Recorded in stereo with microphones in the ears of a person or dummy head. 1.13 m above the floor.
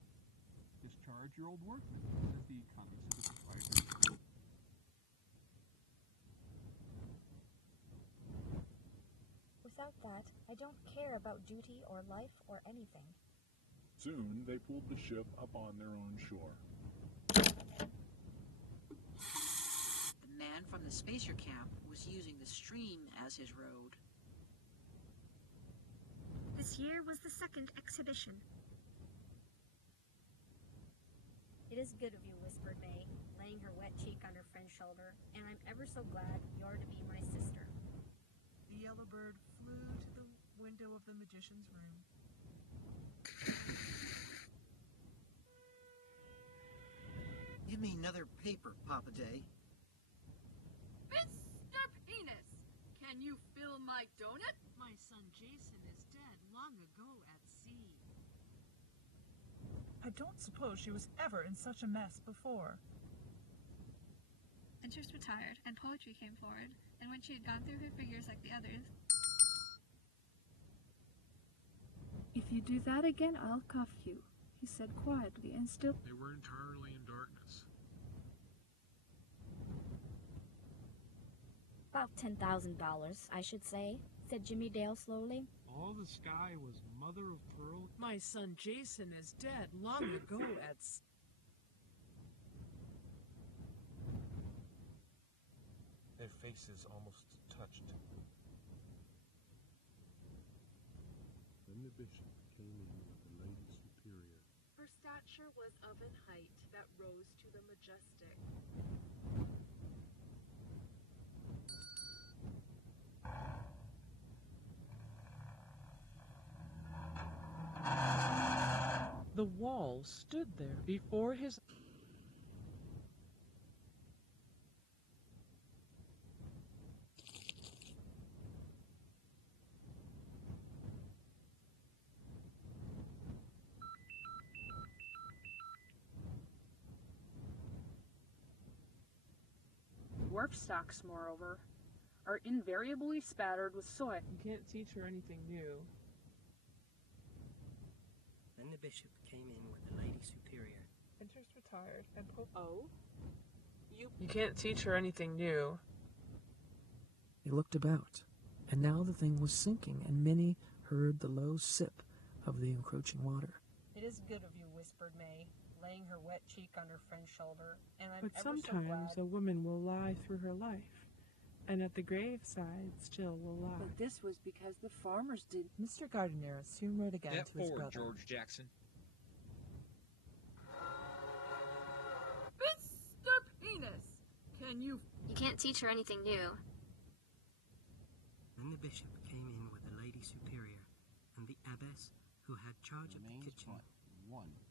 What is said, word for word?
Discharge your old workman, says the comments of the proprietor. Without that, I don't care about duty or life or anything. Soon they pulled the ship up on their own shore. The man from the spacer camp was using the stream as his road. This year was the second exhibition. It is good of you, whispered May, laying her wet cheek on her friend's shoulder, and I'm ever so glad you're to be my sister. The yellow bird flew to the window of the magician's room. Give me another paper, Papa Day. Mister Penis, can you fill my donut? My son Jason is dead long ago at sea. I don't suppose she was ever in such a mess before. Interest retired, and Poetry came forward, and when she had gone through her figures like the others... If you do that again, I'll cuff you, he said quietly, and still... They were entirely in darkness. About ten thousand dollars, I should say, said Jimmy Dale slowly. All the sky was mother of pearl. My son Jason is dead long ago at... Their faces almost touched. Then the bishop came in with the Lady Superior. Her stature was of an height that rose to the majestic. The wall stood there before his... Dwarf stocks, moreover, are invariably spattered with soot. You can't teach her anything new. Then the bishop came in with the Lady Superior. Interest retired, and Pope... Oh? You... You can't teach her anything new. He looked about, and now the thing was sinking, and Minnie heard the low sip of the encroaching water. It is good of you, whispered May, laying her wet cheek on her friend's shoulder, and I'm But ever sometimes so glad... a woman will lie through her life, and at the graveside still will lie. But this was because the farmers did. Mister Gardiner soon wrote again Step to his forward, brother. George Jackson. Mister Penis, can you... You can't teach her anything new. Then the bishop came in with the Lady Superior, and the abbess, who had charge of the kitchen. One.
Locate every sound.
0.8 s a man speaking: 30° right (ahead or behind)
3.1 s a crack: 20° left (ahead or behind)
9.6 s a woman speaking: 25° left (ahead or behind)
14.0 s a man speaking: 35° right (ahead or behind)
17.3 s tearing paper: 30° left (ahead or behind)
18.9 s a running tap: centre (ahead or behind)
20.2 s a woman speaking: 70° left (ahead or behind)
26.6 s a woman speaking: 75° right (ahead or behind)
31.7 s a woman speaking: 45° left (ahead or behind)
38.7 s a woman speaking: 70° right (ahead or behind)
43.2 s a splash: 75° left (ahead or behind)
45.5 s a squeak: 35° right (ahead or behind)
47.7 s a man speaking: 70° left (ahead or behind)
51.1 s a shout: 70° right (ahead or behind)
54.8 s a woman speaking: 60° right (ahead or behind)
60.0 s a woman speaking: 50° right (ahead or behind)
64.8 s a woman speaking: 45° left (ahead or behind)
69.1 s a bell: 40° left (ahead or behind)
72.3 s a woman speaking: 55° left (ahead or behind)
76.0 s a man speaking: 70° left (ahead or behind)
81.9 s a woman speaking: 35° left (ahead or behind)
85.7 s a man speaking: 35° right (ahead or behind)
88.0 s a woman speaking: 60° left (ahead or behind)
90.0 s a cough: 55° right (ahead or behind)
96.2 s a man speaking: 20° right (ahead or behind)
101.7 s a man speaking: 25° left (ahead or behind)
104.8 s a woman speaking: 60° left (ahead or behind)
111.7 s a bell: 5° right (ahead or behind)
113.2 s a sliding door: 10° left (ahead or behind)
119.3 s a woman speaking: 5° right (ahead or behind)
121.7 s an explosion: 30° right (ahead or behind)
127.2 s crumpling: 25° left (ahead or behind)
133.8 s a ringtone: 55° right (ahead or behind)
140.3 s a woman speaking: 5° left (ahead or behind)
144.3 s a woman speaking: 30° right (ahead or behind)
148.6 s a man speaking: 65° right (ahead or behind)
151.2 s a woman speaking: 35° left (ahead or behind)
152.6 s a woman speaking: 30° right (ahead or behind)
154.2 s a woman speaking: 5° left (ahead or behind)
157.4 s a man speaking: 15° right (ahead or behind)
163.9 s a woman speaking: 30° right (ahead or behind)
168.2 s a woman speaking: 40° left (ahead or behind)
173.8 s a woman speaking: 40° right (ahead or behind)
175.8 s a woman speaking: 15° right (ahead or behind)
177.3 s a man speaking: 45° left (ahead or behind)
180.6 s singing: 80° left
182.6 s a shout: 15° right (ahead or behind)
185.3 s a woman speaking: 80° left
188.6 s a man speaking: 75° left (ahead or behind)
193.1 s a man speaking: 25° right (ahead or behind)